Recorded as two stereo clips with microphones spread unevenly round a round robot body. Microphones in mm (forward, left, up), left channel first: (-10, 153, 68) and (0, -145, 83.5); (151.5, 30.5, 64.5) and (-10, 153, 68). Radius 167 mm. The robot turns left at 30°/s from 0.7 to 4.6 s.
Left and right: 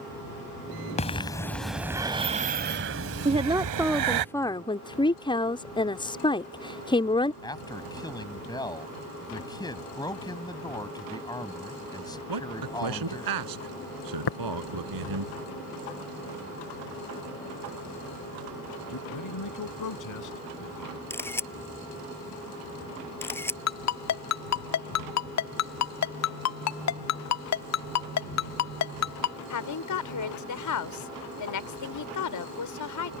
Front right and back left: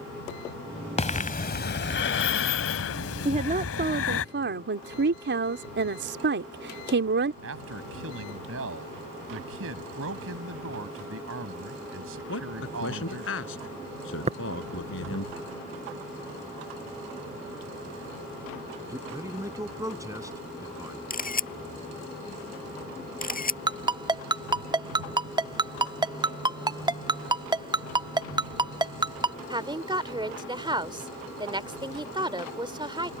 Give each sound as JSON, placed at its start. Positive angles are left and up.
{"t": 1.0, "sound": "breathing", "azimuth_deg": 20}
{"t": 3.2, "sound": "a woman speaking", "azimuth_deg": -155}
{"t": 7.4, "sound": "a man speaking", "azimuth_deg": 170}
{"t": 12.3, "sound": "a man speaking", "azimuth_deg": -75}
{"t": 14.3, "sound": "tapping", "azimuth_deg": 85}
{"t": 18.9, "sound": "a man speaking", "azimuth_deg": 70}
{"t": 21.1, "sound": "a camera shutter", "azimuth_deg": 10}
{"t": 23.7, "sound": "a ringtone", "azimuth_deg": 75}
{"t": 29.5, "sound": "a woman speaking", "azimuth_deg": 75}